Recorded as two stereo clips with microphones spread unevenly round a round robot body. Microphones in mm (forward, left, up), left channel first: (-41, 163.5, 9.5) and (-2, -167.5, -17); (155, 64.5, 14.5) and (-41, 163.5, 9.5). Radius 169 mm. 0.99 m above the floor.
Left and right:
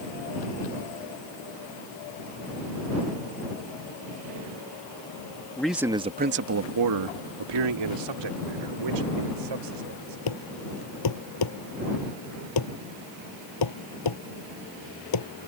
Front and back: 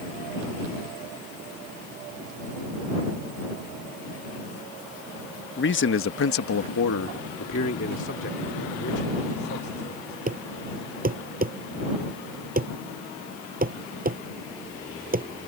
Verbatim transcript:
Reason is a principle of order appearing in a subject.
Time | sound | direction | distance
5.6 | a man speaking | 10° left | ?
10.3 | a thud | 105° left | ?